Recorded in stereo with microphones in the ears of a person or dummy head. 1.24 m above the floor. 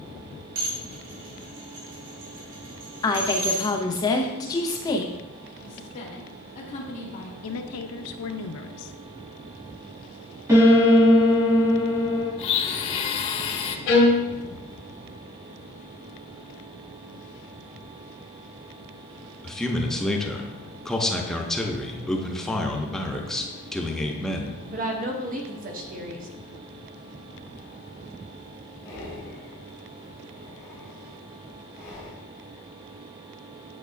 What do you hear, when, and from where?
0.6 s dishes clattering: 70° right (ahead or behind), 2 m
3.0 s a woman speaking: 20° left (ahead or behind), 0.7 m
5.6 s a woman speaking: 40° left (ahead or behind), 1.2 m
7.4 s a woman speaking: 70° left (ahead or behind), 0.6 m
10.5 s a piano: 15° right (ahead or behind), 1.6 m
12.4 s a blender: 35° left (ahead or behind), 0.6 m
13.9 s a violin: 60° left (ahead or behind), 1.6 m
19.4 s a man speaking: centre (ahead or behind), 0.6 m
24.7 s a woman speaking: 40° right (ahead or behind), 0.8 m
28.9 s breathing: 20° left (ahead or behind), 3 m